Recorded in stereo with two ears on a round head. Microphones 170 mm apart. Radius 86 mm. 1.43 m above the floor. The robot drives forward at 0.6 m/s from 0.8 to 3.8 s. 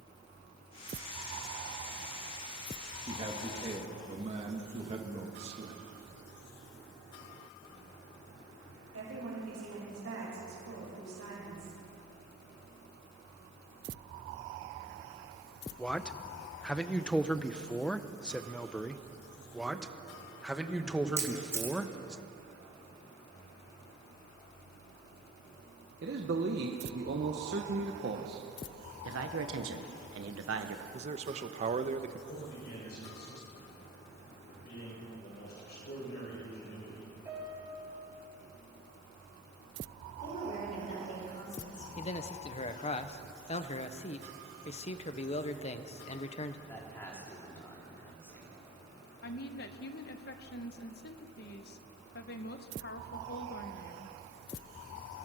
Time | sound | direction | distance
3.1 | a man speaking | 25° right (ahead or behind) | 2.5 m
8.9 | a woman speaking | 70° right (ahead or behind) | 5.5 m
15.8 | a man speaking | 5° left (ahead or behind) | 0.8 m
19.5 | a man speaking | 5° right (ahead or behind) | 1.2 m
21.2 | a camera shutter | 15° right (ahead or behind) | 3.5 m
26.0 | a man speaking | 55° right (ahead or behind) | 1.2 m
29.1 | a man speaking | 75° right (ahead or behind) | 1.3 m
30.9 | a man speaking | 35° right (ahead or behind) | 1.0 m
32.3 | a man speaking | 55° left (ahead or behind) | 7 m
37.2 | a piano | 10° right (ahead or behind) | 5.5 m
40.2 | a woman speaking | 40° left (ahead or behind) | 5.5 m
42.0 | a man speaking | 35° left (ahead or behind) | 1.0 m
46.7 | a man speaking | 15° left (ahead or behind) | 4.5 m
49.2 | a woman speaking | 55° left (ahead or behind) | 1.2 m